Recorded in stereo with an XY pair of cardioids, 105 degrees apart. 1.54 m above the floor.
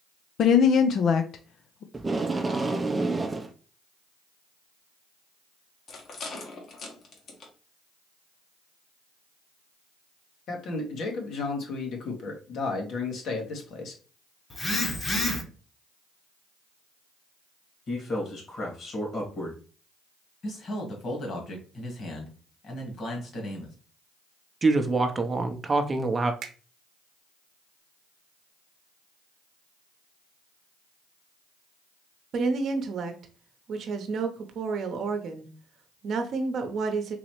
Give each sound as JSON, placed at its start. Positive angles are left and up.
{"t": 0.4, "sound": "a woman speaking", "azimuth_deg": 60, "distance_m": 0.5}
{"t": 1.9, "sound": "tape being pulled", "azimuth_deg": -20, "distance_m": 0.6}
{"t": 5.9, "sound": "a rattle", "azimuth_deg": 55, "distance_m": 1.2}
{"t": 10.5, "sound": "a man speaking", "azimuth_deg": 70, "distance_m": 1.3}
{"t": 14.5, "sound": "a phone buzzing", "azimuth_deg": 25, "distance_m": 1.0}
{"t": 17.9, "sound": "a man speaking", "azimuth_deg": 55, "distance_m": 2.0}
{"t": 20.4, "sound": "a man speaking", "azimuth_deg": 50, "distance_m": 1.9}
{"t": 24.6, "sound": "a woman speaking", "azimuth_deg": -25, "distance_m": 0.7}
{"t": 26.4, "sound": "a finger snap", "azimuth_deg": -70, "distance_m": 0.7}
{"t": 32.3, "sound": "a woman speaking", "azimuth_deg": -55, "distance_m": 0.8}